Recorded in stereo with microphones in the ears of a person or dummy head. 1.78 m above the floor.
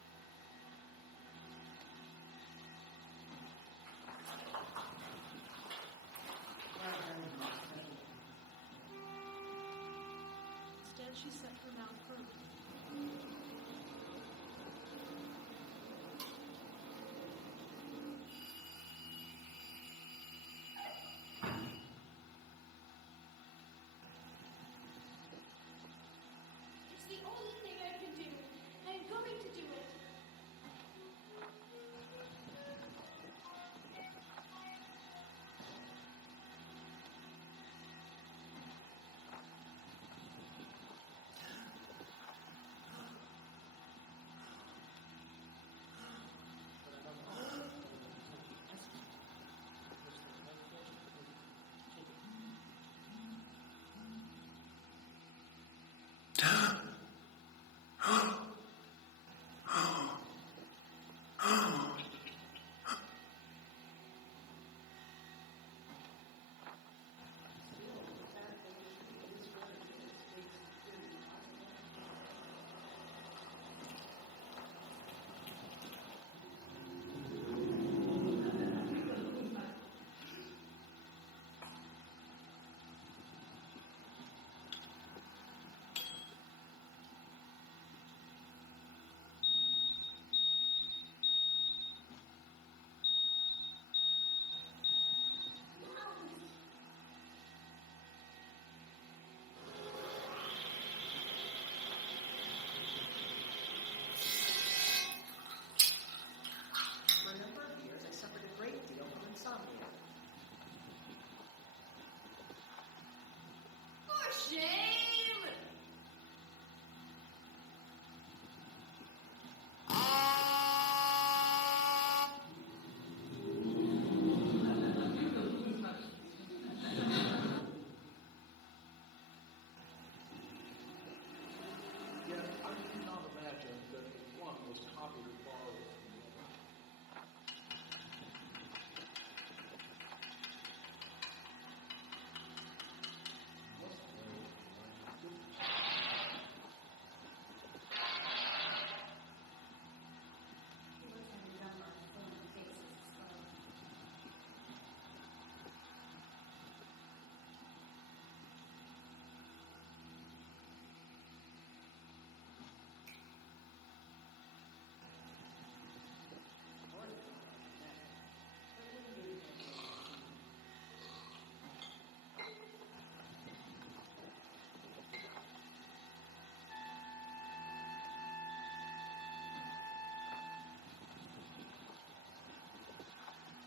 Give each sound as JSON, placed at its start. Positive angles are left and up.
{"t": 3.9, "sound": "footsteps", "side_deg": -70, "distance_m": 5.0}
{"t": 6.7, "sound": "a man speaking", "side_deg": -15, "distance_m": 2.5}
{"t": 8.9, "sound": "a flute", "side_deg": -35, "distance_m": 2.5}
{"t": 10.7, "sound": "a woman speaking", "side_deg": -60, "distance_m": 1.1}
{"t": 12.7, "sound": "dishes clattering", "side_deg": -80, "distance_m": 4.5}
{"t": 18.2, "sound": "a phone ringing", "side_deg": -75, "distance_m": 3.5}
{"t": 20.8, "sound": "a drawer", "side_deg": -55, "distance_m": 1.7}
{"t": 26.9, "sound": "a woman speaking", "side_deg": -70, "distance_m": 2.0}
{"t": 30.9, "sound": "a flute", "side_deg": 30, "distance_m": 0.5}
{"t": 35.6, "sound": "a gunshot", "side_deg": -80, "distance_m": 2.5}
{"t": 41.3, "sound": "a gasp", "side_deg": -40, "distance_m": 2.5}
{"t": 46.8, "sound": "a man speaking", "side_deg": -30, "distance_m": 1.5}
{"t": 52.2, "sound": "a phone buzzing", "side_deg": 80, "distance_m": 0.7}
{"t": 56.4, "sound": "a gasp", "side_deg": 55, "distance_m": 0.6}
{"t": 62.0, "sound": "a cough", "side_deg": 50, "distance_m": 0.8}
{"t": 67.6, "sound": "a woman speaking", "side_deg": -60, "distance_m": 4.0}
{"t": 71.9, "sound": "boiling", "side_deg": 30, "distance_m": 1.7}
{"t": 76.2, "sound": "laughter", "side_deg": -40, "distance_m": 1.8}
{"t": 80.1, "sound": "a gasp", "side_deg": 20, "distance_m": 1.4}
{"t": 81.6, "sound": "a snare drum", "side_deg": 15, "distance_m": 1.6}
{"t": 84.7, "sound": "a microwave", "side_deg": 30, "distance_m": 0.8}
{"t": 89.4, "sound": "a fire alarm", "side_deg": 70, "distance_m": 1.3}
{"t": 95.7, "sound": "a child speaking", "side_deg": -55, "distance_m": 3.0}
{"t": 99.6, "sound": "sawing", "side_deg": -70, "distance_m": 2.5}
{"t": 105.1, "sound": "chewing", "side_deg": -55, "distance_m": 3.5}
{"t": 107.2, "sound": "a man speaking", "side_deg": 50, "distance_m": 1.0}
{"t": 114.1, "sound": "a shout", "side_deg": -75, "distance_m": 1.5}
{"t": 119.9, "sound": "a drill", "side_deg": 60, "distance_m": 0.5}
{"t": 122.4, "sound": "laughter", "side_deg": 55, "distance_m": 1.0}
{"t": 130.3, "sound": "a microwave", "side_deg": 50, "distance_m": 1.4}
{"t": 132.3, "sound": "a man speaking", "side_deg": -10, "distance_m": 1.7}
{"t": 137.5, "sound": "ticking", "side_deg": 65, "distance_m": 1.8}
{"t": 143.6, "sound": "a man speaking", "side_deg": -70, "distance_m": 3.0}
{"t": 145.5, "sound": "dishes clattering", "side_deg": -25, "distance_m": 1.4}
{"t": 151.0, "sound": "a woman speaking", "side_deg": -80, "distance_m": 4.0}
{"t": 163.1, "sound": "a finger snap", "side_deg": -80, "distance_m": 4.0}
{"t": 166.8, "sound": "a man speaking", "side_deg": 15, "distance_m": 1.7}
{"t": 169.4, "sound": "chewing", "side_deg": 5, "distance_m": 2.5}
{"t": 171.8, "sound": "a clink", "side_deg": -30, "distance_m": 1.0}
{"t": 176.7, "sound": "a flute", "side_deg": -5, "distance_m": 1.7}